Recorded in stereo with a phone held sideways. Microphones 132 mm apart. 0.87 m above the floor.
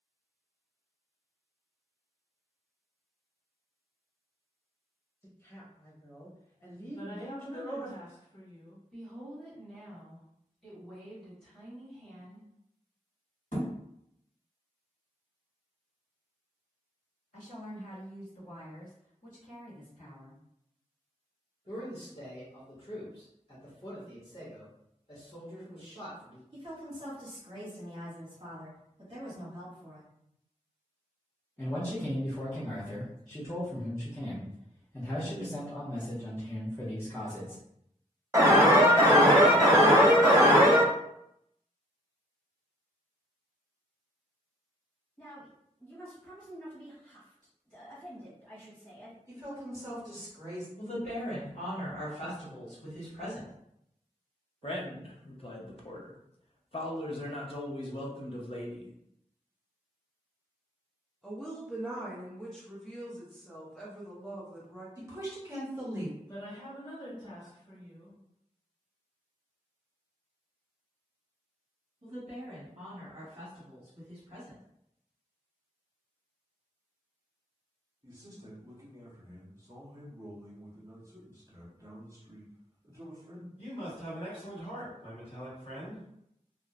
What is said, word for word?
To Cap, I will, and leave but I have another task for you. Behold it now. It waved a tiny hand. I shall learn how to use the wires which carry this power. During the stay of the troops at the foot of the Otsego, a soldier was shot from the... He felt himself disgraced in the eyes of his father, but there was no help for it. And when she came before King Arthur, she told from whom she came, and how she was sent on message unto him for these causes. Now, you must promise me not to be huffed, uh, offended, I should say. I... He felt himself disgraced. Will the Baron honor our festivals with his present? Friend, replied the porter, followers are not always welcomed of lady. A will benign in which reveals itself ever the love that right. He pushed against the leap. But I have another task for you. Will the Baron honor our festivals with his present? The assistant, looking after him, saw him rolling with an uncertain step down the street until a friend... You must have an excellent heart, my metallic friend.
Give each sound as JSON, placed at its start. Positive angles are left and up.
{"t": 5.2, "sound": "a woman speaking", "side_deg": 15, "distance_m": 0.8}
{"t": 7.0, "sound": "a woman speaking", "side_deg": 45, "distance_m": 1.3}
{"t": 8.9, "sound": "a woman speaking", "side_deg": 0, "distance_m": 1.2}
{"t": 13.5, "sound": "a thud", "side_deg": 70, "distance_m": 1.4}
{"t": 17.3, "sound": "a woman speaking", "side_deg": 70, "distance_m": 1.1}
{"t": 21.7, "sound": "a man speaking", "side_deg": 45, "distance_m": 0.9}
{"t": 26.5, "sound": "a woman speaking", "side_deg": -35, "distance_m": 1.0}
{"t": 31.6, "sound": "a man speaking", "side_deg": 15, "distance_m": 0.6}
{"t": 38.3, "sound": "an alarm", "side_deg": -20, "distance_m": 0.6}
{"t": 45.2, "sound": "a woman speaking", "side_deg": 10, "distance_m": 1.0}
{"t": 49.3, "sound": "a woman speaking", "side_deg": -20, "distance_m": 1.0}
{"t": 50.8, "sound": "a woman speaking", "side_deg": 55, "distance_m": 1.4}
{"t": 54.6, "sound": "a man speaking", "side_deg": 45, "distance_m": 0.6}
{"t": 61.2, "sound": "a woman speaking", "side_deg": 5, "distance_m": 0.7}
{"t": 65.0, "sound": "a woman speaking", "side_deg": -20, "distance_m": 1.0}
{"t": 66.3, "sound": "a woman speaking", "side_deg": 35, "distance_m": 0.9}
{"t": 72.0, "sound": "a woman speaking", "side_deg": -40, "distance_m": 1.1}
{"t": 78.0, "sound": "a man speaking", "side_deg": -25, "distance_m": 0.9}
{"t": 83.6, "sound": "a man speaking", "side_deg": 45, "distance_m": 1.3}